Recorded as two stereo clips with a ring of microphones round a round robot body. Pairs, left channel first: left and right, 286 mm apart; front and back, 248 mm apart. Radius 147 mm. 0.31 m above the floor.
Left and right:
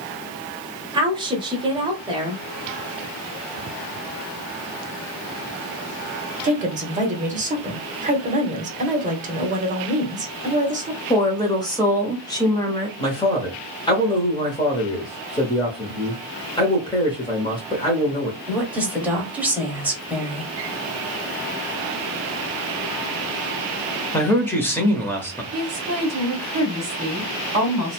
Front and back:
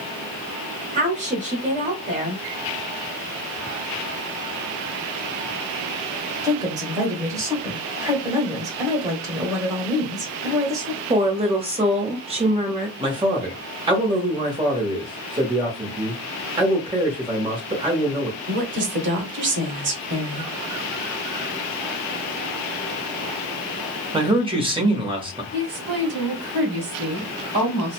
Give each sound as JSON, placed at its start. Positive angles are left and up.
{"t": 0.9, "sound": "a woman speaking", "azimuth_deg": -150, "distance_m": 1.0}
{"t": 6.4, "sound": "a woman speaking", "azimuth_deg": -115, "distance_m": 1.0}
{"t": 11.1, "sound": "a woman speaking", "azimuth_deg": 145, "distance_m": 0.9}
{"t": 13.0, "sound": "a man speaking", "azimuth_deg": 140, "distance_m": 0.9}
{"t": 18.5, "sound": "a woman speaking", "azimuth_deg": -175, "distance_m": 1.2}
{"t": 24.1, "sound": "a man speaking", "azimuth_deg": 160, "distance_m": 0.9}
{"t": 25.5, "sound": "a woman speaking", "azimuth_deg": -145, "distance_m": 2.0}